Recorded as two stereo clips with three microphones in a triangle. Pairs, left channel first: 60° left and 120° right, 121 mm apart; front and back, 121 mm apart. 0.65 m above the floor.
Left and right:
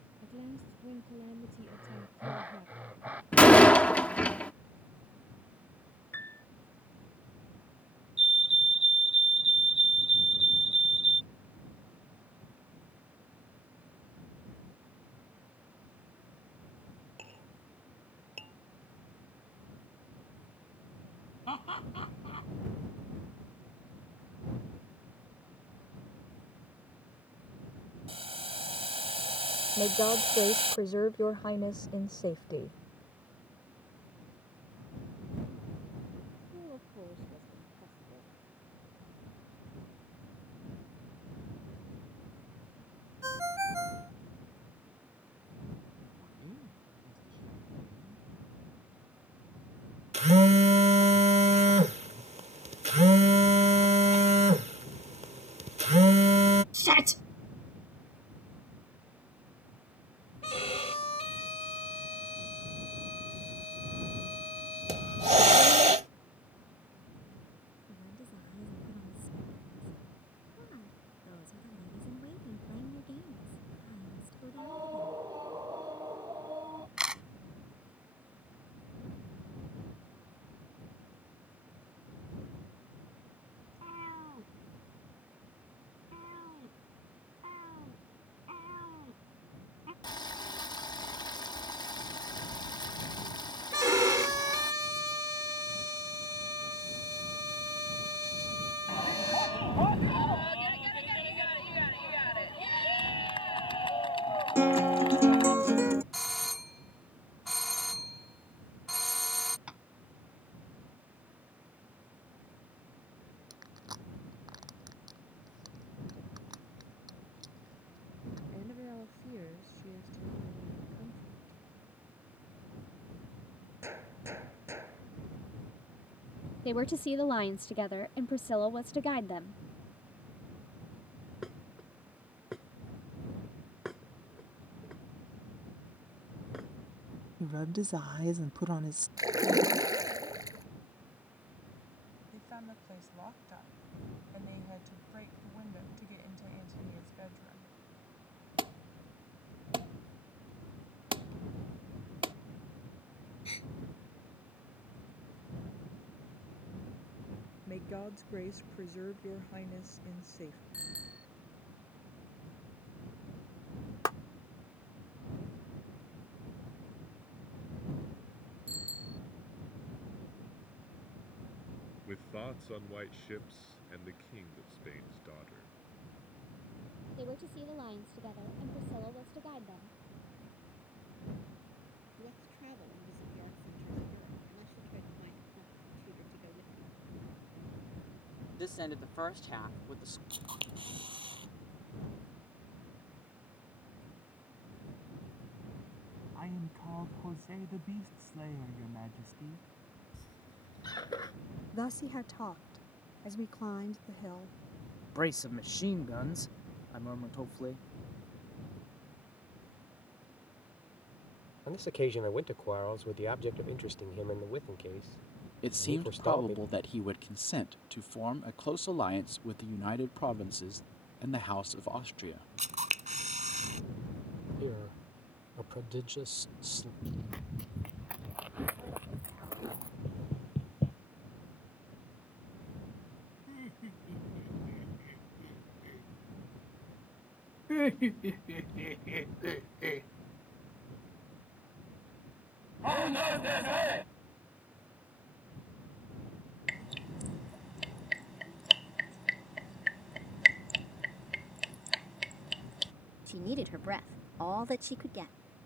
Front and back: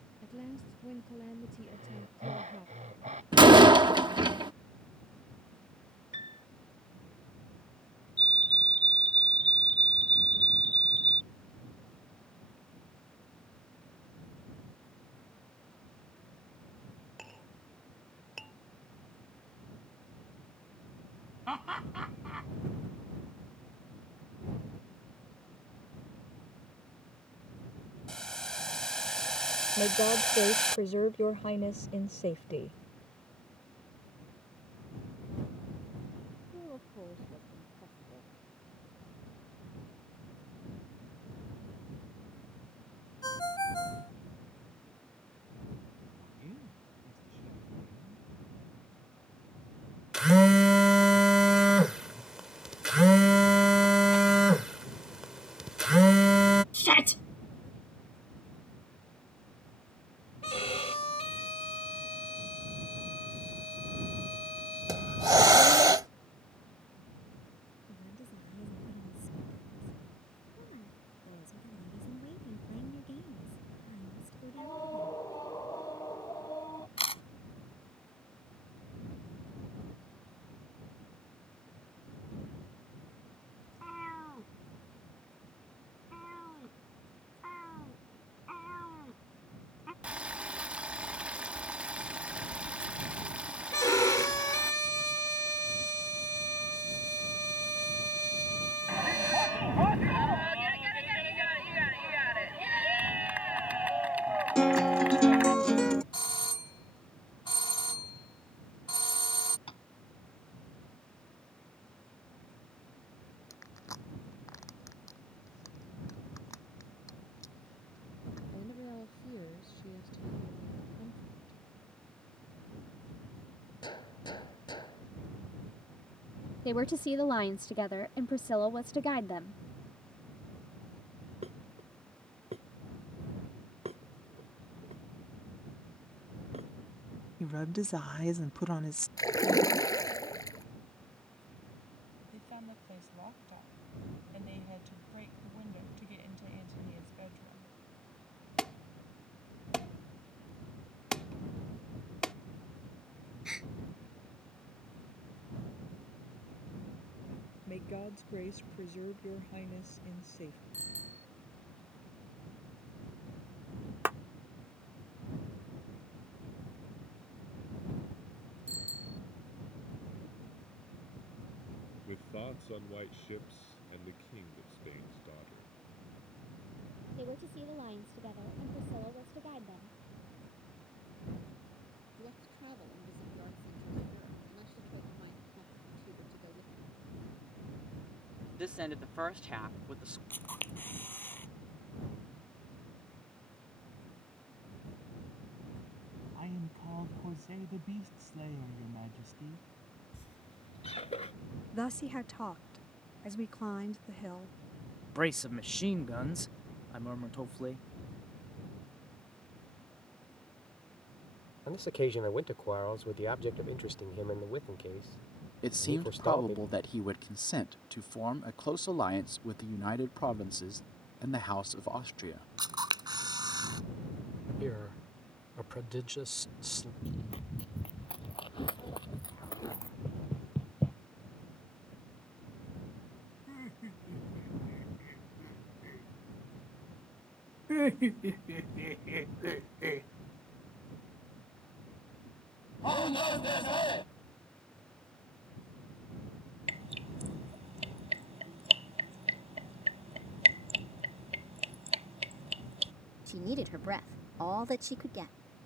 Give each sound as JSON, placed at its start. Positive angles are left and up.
{"t": 0.2, "sound": "a woman speaking", "azimuth_deg": -85}
{"t": 1.7, "sound": "breathing", "azimuth_deg": 165}
{"t": 3.3, "sound": "a door slam", "azimuth_deg": 135}
{"t": 6.1, "sound": "a piano", "azimuth_deg": -10}
{"t": 8.2, "sound": "a fire alarm", "azimuth_deg": -135}
{"t": 17.2, "sound": "a clink", "azimuth_deg": -90}
{"t": 21.5, "sound": "laughter", "azimuth_deg": 95}
{"t": 28.1, "sound": "boiling", "azimuth_deg": -85}
{"t": 29.8, "sound": "a woman speaking", "azimuth_deg": 10}
{"t": 36.4, "sound": "a woman speaking", "azimuth_deg": -80}
{"t": 43.2, "sound": "a ringtone", "azimuth_deg": -55}
{"t": 46.1, "sound": "a man speaking", "azimuth_deg": -170}
{"t": 50.1, "sound": "a phone buzzing", "azimuth_deg": -95}
{"t": 56.7, "sound": "a shout", "azimuth_deg": -65}
{"t": 60.4, "sound": "a violin", "azimuth_deg": 30}
{"t": 64.9, "sound": "a hiss", "azimuth_deg": -125}
{"t": 67.9, "sound": "a woman speaking", "azimuth_deg": 10}
{"t": 74.6, "sound": "a scream", "azimuth_deg": -60}
{"t": 77.0, "sound": "a camera shutter", "azimuth_deg": -35}
{"t": 83.7, "sound": "a cat meowing", "azimuth_deg": -90}
{"t": 90.0, "sound": "boiling", "azimuth_deg": 100}
{"t": 93.7, "sound": "a violin", "azimuth_deg": -60}
{"t": 98.9, "sound": "a shout", "azimuth_deg": 105}
{"t": 104.5, "sound": "a guitar", "azimuth_deg": -75}
{"t": 106.1, "sound": "a doorbell", "azimuth_deg": -30}
{"t": 109.7, "sound": "tapping", "azimuth_deg": -40}
{"t": 113.5, "sound": "crushing", "azimuth_deg": -65}
{"t": 118.5, "sound": "a woman speaking", "azimuth_deg": -55}
{"t": 123.8, "sound": "a gunshot", "azimuth_deg": -50}
{"t": 126.7, "sound": "a woman speaking", "azimuth_deg": 40}
{"t": 131.4, "sound": "dishes clattering", "azimuth_deg": 155}
{"t": 137.4, "sound": "a woman speaking", "azimuth_deg": -80}
{"t": 139.2, "sound": "a splash", "azimuth_deg": -60}
{"t": 142.3, "sound": "a woman speaking", "azimuth_deg": 180}
{"t": 148.6, "sound": "an alarm", "azimuth_deg": -85}
{"t": 153.4, "sound": "a gasp", "azimuth_deg": 95}
{"t": 157.7, "sound": "a woman speaking", "azimuth_deg": -5}
{"t": 160.7, "sound": "a bicycle bell", "azimuth_deg": 160}
{"t": 164.1, "sound": "a clap", "azimuth_deg": 110}
{"t": 168.7, "sound": "a bicycle bell", "azimuth_deg": -150}
{"t": 172.1, "sound": "a man speaking", "azimuth_deg": -25}
{"t": 177.2, "sound": "a woman speaking", "azimuth_deg": -165}
{"t": 182.2, "sound": "a woman speaking", "azimuth_deg": -135}
{"t": 188.6, "sound": "a woman speaking", "azimuth_deg": 100}
{"t": 190.3, "sound": "a camera shutter", "azimuth_deg": -75}
{"t": 196.3, "sound": "a man speaking", "azimuth_deg": 170}
{"t": 200.1, "sound": "a squeak", "azimuth_deg": 10}
{"t": 201.7, "sound": "a woman speaking", "azimuth_deg": 80}
{"t": 205.2, "sound": "a man speaking", "azimuth_deg": 85}
{"t": 211.7, "sound": "a man speaking", "azimuth_deg": 35}
{"t": 215.6, "sound": "a man speaking", "azimuth_deg": 45}
{"t": 222.6, "sound": "a camera shutter", "azimuth_deg": -125}
{"t": 224.6, "sound": "a man speaking", "azimuth_deg": -85}
{"t": 227.0, "sound": "running footsteps", "azimuth_deg": -30}
{"t": 230.1, "sound": "knocking", "azimuth_deg": 80}
{"t": 233.5, "sound": "laughter", "azimuth_deg": 65}
{"t": 237.7, "sound": "laughter", "azimuth_deg": 130}
{"t": 242.8, "sound": "a shout", "azimuth_deg": -45}
{"t": 246.7, "sound": "dripping", "azimuth_deg": 155}
{"t": 253.3, "sound": "a woman speaking", "azimuth_deg": -160}